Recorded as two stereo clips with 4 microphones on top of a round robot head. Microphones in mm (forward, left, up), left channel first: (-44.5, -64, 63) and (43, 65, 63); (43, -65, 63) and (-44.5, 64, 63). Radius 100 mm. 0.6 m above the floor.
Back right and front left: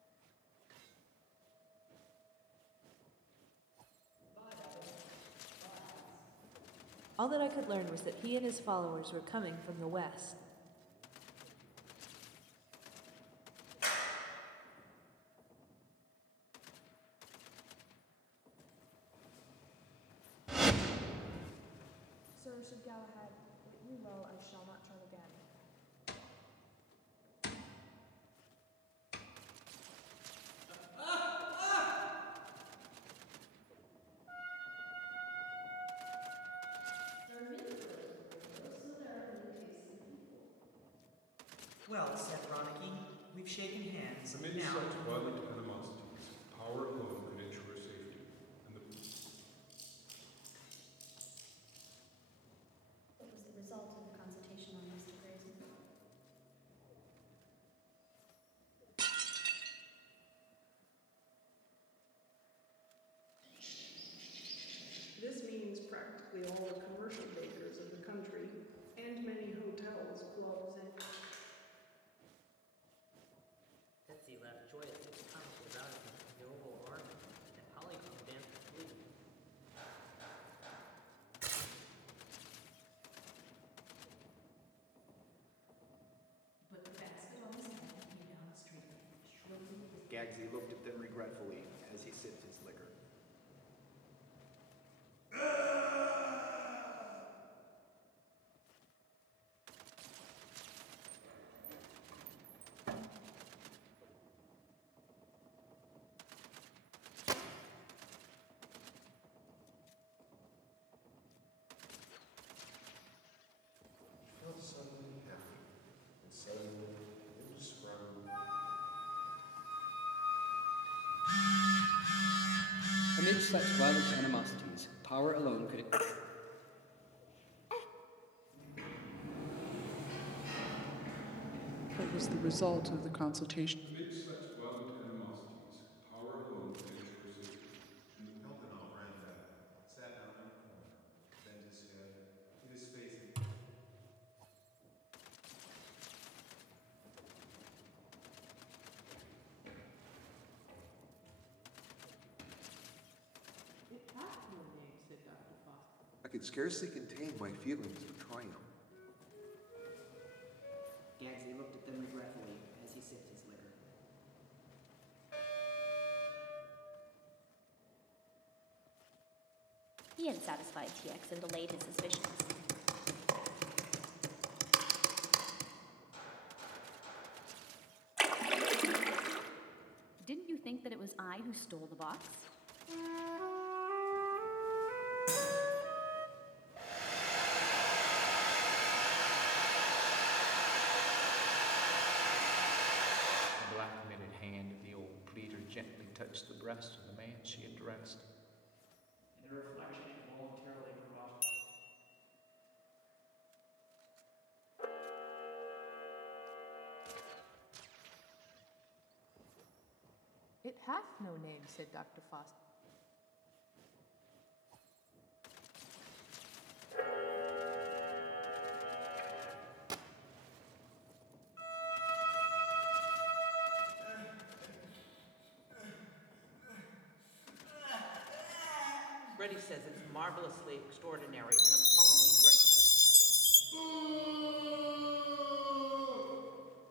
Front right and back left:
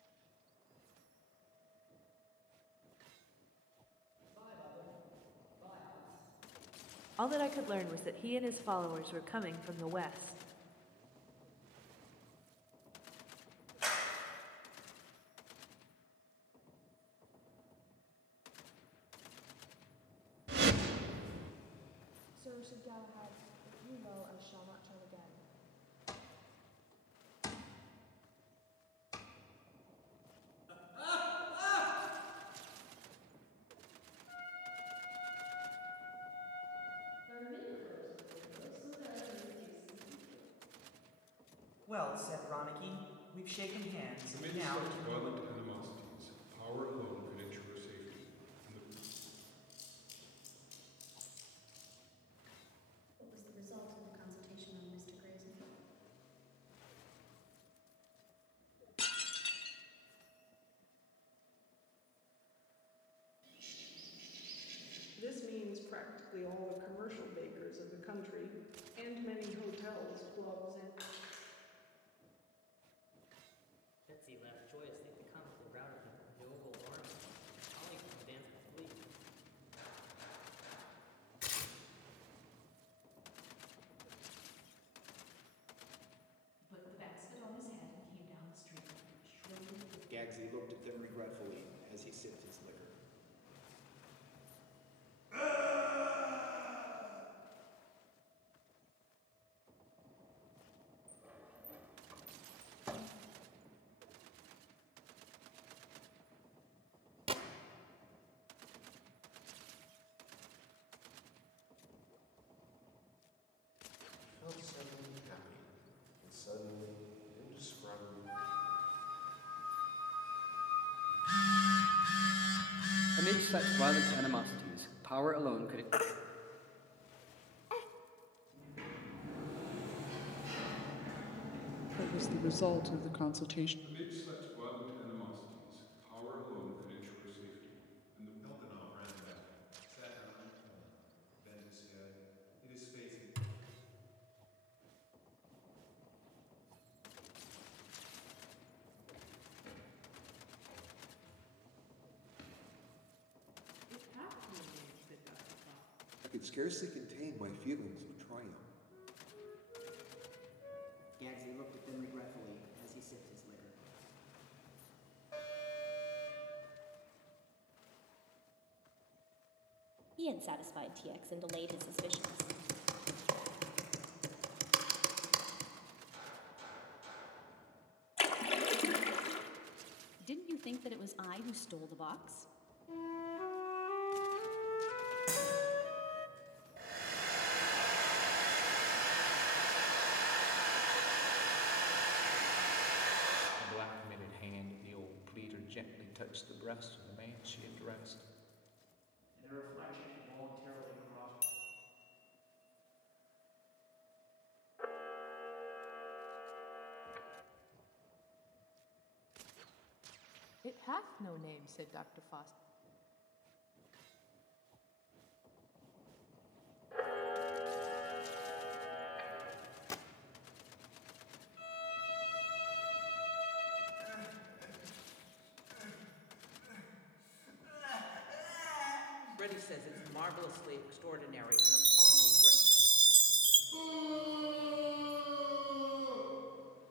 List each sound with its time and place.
4.3 s a man speaking: 170° right, 3.5 m
7.2 s a woman speaking: 55° left, 0.7 m
13.8 s a clap: 150° right, 3 m
20.5 s a whoosh: 145° left, 0.6 m
22.4 s a woman speaking: 170° left, 1.2 m
26.1 s an alarm clock: 125° right, 0.9 m
30.7 s a scream: 65° right, 6.5 m
34.3 s a trumpet: 45° right, 5 m
37.3 s a woman speaking: 165° right, 7 m
41.9 s a man speaking: 135° right, 3 m
44.3 s a man speaking: 165° left, 3 m
48.9 s chewing: 60° right, 4 m
53.2 s a woman speaking: 155° left, 3.5 m
55.6 s a snare drum: 100° right, 7.5 m
59.0 s dishes clattering: 5° right, 0.7 m
63.4 s a bird: 150° left, 3.5 m
65.2 s a woman speaking: 95° right, 1.8 m
71.0 s crushing: 110° right, 5.5 m
74.1 s a man speaking: 25° right, 2.5 m
79.8 s a gunshot: 45° right, 3.5 m
81.4 s tearing paper: 20° right, 0.9 m
86.6 s a woman speaking: 105° right, 6.5 m
90.1 s a man speaking: 160° left, 1.9 m
95.3 s a shout: 155° right, 5.5 m
101.1 s a sliding door: 40° left, 0.6 m
107.3 s a gunshot: 110° left, 0.9 m
114.2 s a man speaking: 90° right, 3.5 m
118.2 s a flute: 140° right, 5 m
121.1 s a phone buzzing: 55° right, 3 m
123.2 s a man speaking: 160° right, 0.9 m
125.9 s a baby crying: 90° right, 0.6 m
128.5 s a sliding door: 165° right, 5 m
132.0 s a woman speaking: 35° right, 0.7 m
133.8 s a man speaking: 145° right, 7 m
138.4 s a man speaking: 55° right, 6.5 m
143.3 s a thud: 120° left, 1.3 m
149.1 s footsteps: 75° right, 7 m; by 152.7 s 70° right, 5 m
153.9 s a woman speaking: 115° left, 1.5 m
156.2 s a man speaking: 150° left, 1.1 m
158.9 s a flute: 115° right, 2 m
161.2 s a man speaking: 15° right, 1.8 m
165.3 s an alarm: 125° right, 4 m
170.2 s a woman speaking: 155° left, 0.9 m
171.5 s typing on a keyboard: 90° left, 0.7 m
176.1 s a gunshot: 175° left, 4.5 m
178.2 s a splash: 30° right, 1.0 m
180.2 s a woman speaking: 45° right, 0.7 m
182.9 s a flute: 15° right, 0.8 m
185.3 s breaking glass: 150° right, 7.5 m
186.8 s a hair dryer: 150° left, 2.5 m
193.6 s a man speaking: 25° right, 1.4 m
199.3 s a man speaking: 170° right, 7 m
201.4 s a bell: 100° right, 2.5 m
204.8 s a camera shutter: 130° right, 0.8 m
210.6 s a woman speaking: 85° right, 0.6 m
216.9 s a camera shutter: 145° right, 2.5 m
219.9 s a gunshot: 5° left, 0.7 m
221.6 s a violin: 65° right, 1.1 m
224.0 s crying: 70° right, 3 m
229.4 s a woman speaking: 40° right, 1.8 m
231.5 s a chime: 175° left, 0.8 m
233.7 s a scream: 170° right, 8 m